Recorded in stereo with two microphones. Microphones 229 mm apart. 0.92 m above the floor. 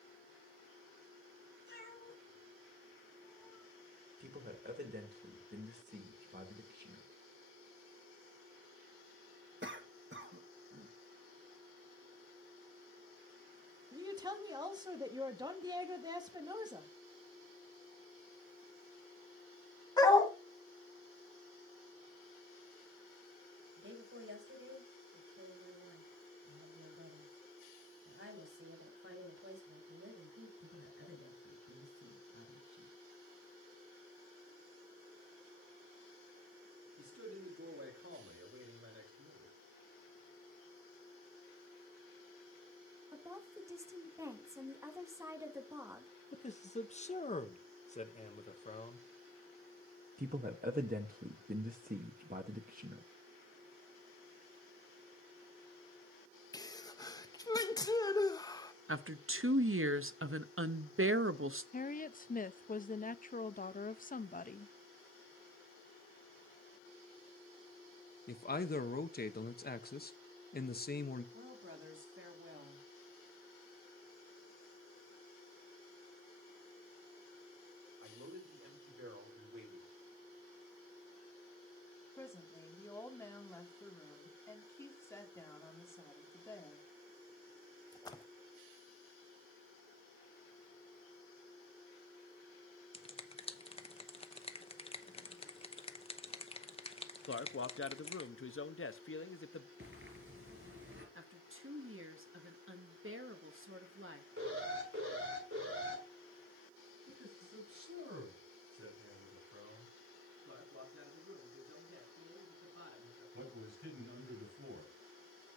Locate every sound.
1.7 s a cat meowing: 45° left (ahead or behind), 2.5 m; by 3.7 s centre (ahead or behind), 2.5 m
4.2 s a man speaking: 45° right (ahead or behind), 2.5 m
9.6 s a cough: 55° right (ahead or behind), 1.3 m
13.9 s a woman speaking: 20° right (ahead or behind), 1.6 m
20.0 s a dog barking: 15° left (ahead or behind), 2 m
23.8 s a woman speaking: 70° right (ahead or behind), 5.5 m
30.6 s a man speaking: 65° right (ahead or behind), 6 m
37.0 s a man speaking: 80° right, 5.5 m
43.1 s a woman speaking: 15° right (ahead or behind), 1.6 m
46.3 s a man speaking: 30° left (ahead or behind), 0.9 m
50.2 s a man speaking: 40° right (ahead or behind), 0.9 m
56.5 s a sneeze: 15° left (ahead or behind), 0.5 m
58.9 s a woman speaking: 65° right (ahead or behind), 0.7 m
61.7 s a woman speaking: 40° left (ahead or behind), 0.5 m
68.3 s a man speaking: 45° left (ahead or behind), 0.7 m
71.3 s a woman speaking: 60° right (ahead or behind), 2 m
78.0 s a man speaking: 70° right (ahead or behind), 3.5 m
82.2 s a woman speaking: 10° left (ahead or behind), 2.5 m
87.9 s a splash: 15° left (ahead or behind), 0.7 m
92.9 s a finger snap: 25° left (ahead or behind), 0.8 m
97.3 s a man speaking: 65° left (ahead or behind), 0.7 m
99.8 s breathing: 65° right (ahead or behind), 5.5 m
101.2 s a woman speaking: 65° right (ahead or behind), 1.4 m
104.4 s an alarm: 75° right (ahead or behind), 6.5 m
107.1 s a man speaking: 75° right (ahead or behind), 6 m
110.5 s a man speaking: 80° right, 7 m
113.3 s a man speaking: 65° right (ahead or behind), 4.5 m